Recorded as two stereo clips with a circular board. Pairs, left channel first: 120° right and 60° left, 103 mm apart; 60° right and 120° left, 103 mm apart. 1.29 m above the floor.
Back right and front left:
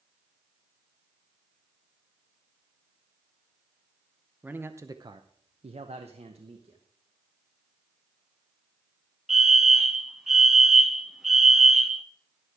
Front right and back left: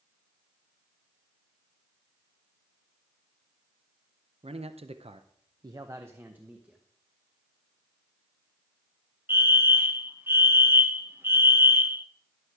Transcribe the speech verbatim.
Running up to the car, he held out his hand to meet you.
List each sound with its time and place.
4.4 s a man speaking: 135° left, 0.7 m; by 6.8 s 40° left, 1.2 m
9.3 s a fire alarm: 140° left, 0.9 m